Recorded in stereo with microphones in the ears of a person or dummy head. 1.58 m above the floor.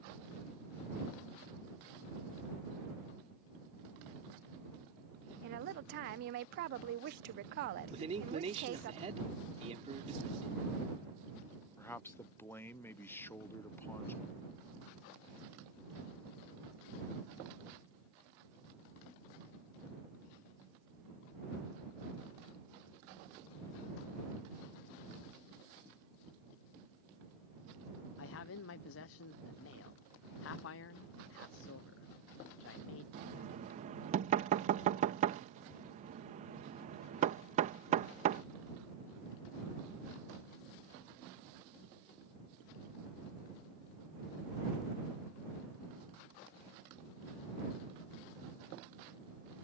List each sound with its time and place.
5.4 s a woman speaking: 55° right (ahead or behind)
7.9 s a man speaking: 30° right (ahead or behind)
11.8 s a man speaking: 15° left (ahead or behind)
28.2 s a man speaking: 75° left (ahead or behind)
33.1 s knocking: 45° right (ahead or behind)